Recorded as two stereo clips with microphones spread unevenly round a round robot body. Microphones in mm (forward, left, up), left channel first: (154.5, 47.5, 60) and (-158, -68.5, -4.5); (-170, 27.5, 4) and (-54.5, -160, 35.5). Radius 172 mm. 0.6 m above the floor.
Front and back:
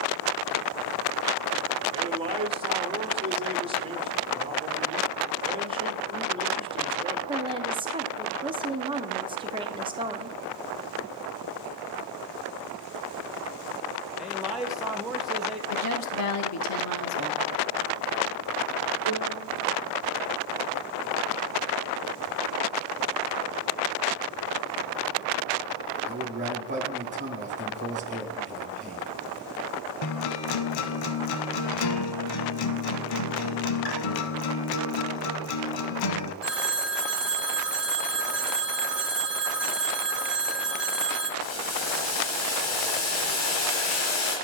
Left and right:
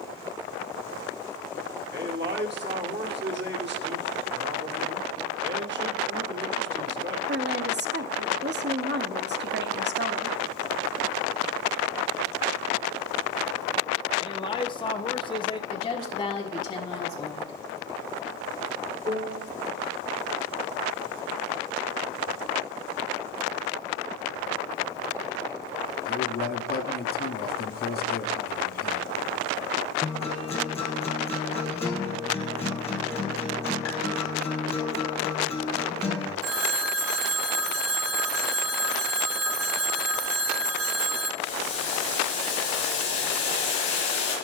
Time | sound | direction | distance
1.9 | a man speaking | 95° right | 2 m
7.3 | a woman speaking | 95° right | 1.3 m
14.2 | a man speaking | 135° left | 1.0 m
15.7 | a woman speaking | 60° left | 1.3 m
19.1 | a piano | 105° right | 1.4 m
26.0 | a man speaking | 145° left | 2 m
30.0 | a guitar | 35° left | 1.4 m
36.4 | a phone ringing | 75° right | 1.6 m
41.4 | boiling | 70° left | 5.5 m